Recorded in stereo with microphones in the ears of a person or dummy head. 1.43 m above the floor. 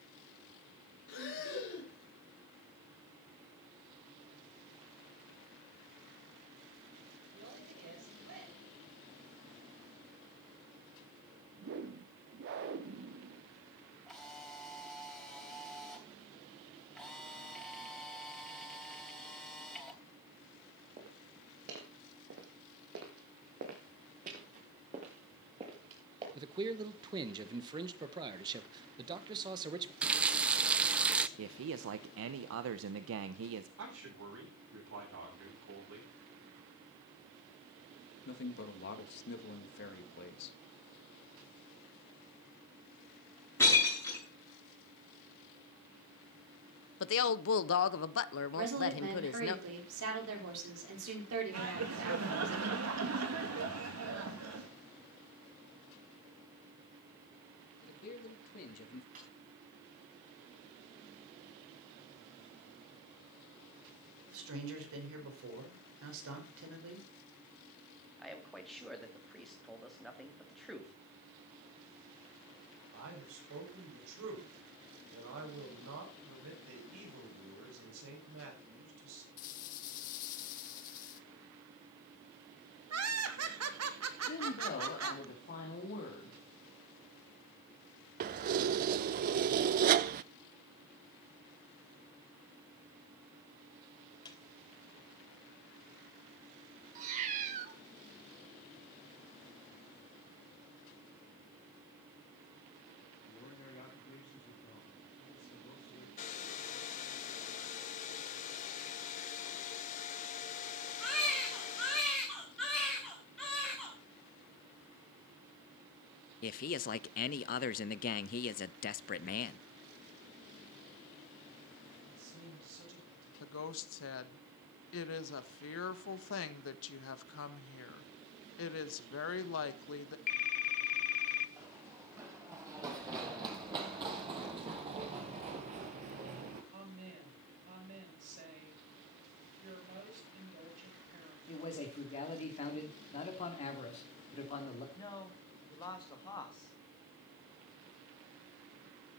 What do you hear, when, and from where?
1.1 s breathing: 70° left (ahead or behind), 4.5 m
7.3 s a woman speaking: 85° right, 7 m
11.6 s a whoosh: 50° right (ahead or behind), 1.2 m
14.1 s a camera shutter: centre (ahead or behind), 3.5 m
21.0 s footsteps: 30° right (ahead or behind), 3 m; by 26.2 s 35° right (ahead or behind), 7 m
26.4 s a man speaking: 25° right (ahead or behind), 1.4 m
30.0 s a running tap: 10° right (ahead or behind), 0.5 m
31.4 s a man speaking: 75° right (ahead or behind), 0.8 m
33.8 s a man speaking: 85° right, 10 m
38.2 s a man speaking: 65° left (ahead or behind), 2 m
43.6 s breaking glass: 15° left (ahead or behind), 7.5 m
47.0 s a woman speaking: 75° left (ahead or behind), 0.8 m
48.6 s a woman speaking: 85° right, 5 m
51.5 s laughter: 80° right, 2.5 m
57.8 s a man speaking: 50° left (ahead or behind), 2.5 m
59.1 s a snare drum: 45° right (ahead or behind), 4.5 m
64.3 s a man speaking: 80° right, 5.5 m
68.2 s a man speaking: centre (ahead or behind), 2.5 m
72.9 s a man speaking: 80° right, 7 m
79.4 s a rattle: 45° left (ahead or behind), 1.4 m
82.9 s laughter: 85° right, 2 m
84.3 s a woman speaking: 45° left (ahead or behind), 2.5 m
88.2 s keys jangling: 50° right (ahead or behind), 0.7 m
94.2 s a squeak: 25° left (ahead or behind), 2.5 m
97.0 s a cat meowing: 45° right (ahead or behind), 1.9 m
103.3 s a man speaking: 30° left (ahead or behind), 3 m
106.2 s a hair dryer: 40° left (ahead or behind), 1.2 m
111.0 s a baby crying: centre (ahead or behind), 5 m
116.4 s a man speaking: 45° left (ahead or behind), 0.6 m
122.1 s a man speaking: 80° right, 7.5 m
123.4 s a woman speaking: 80° left, 1.4 m
130.3 s a phone ringing: 45° left (ahead or behind), 1.0 m
131.6 s running footsteps: 15° right (ahead or behind), 4.5 m; by 136.6 s 50° right (ahead or behind), 2 m
136.7 s a woman speaking: 45° right (ahead or behind), 9 m
141.5 s a man speaking: 30° left (ahead or behind), 3 m
144.9 s a man speaking: 20° left (ahead or behind), 2.5 m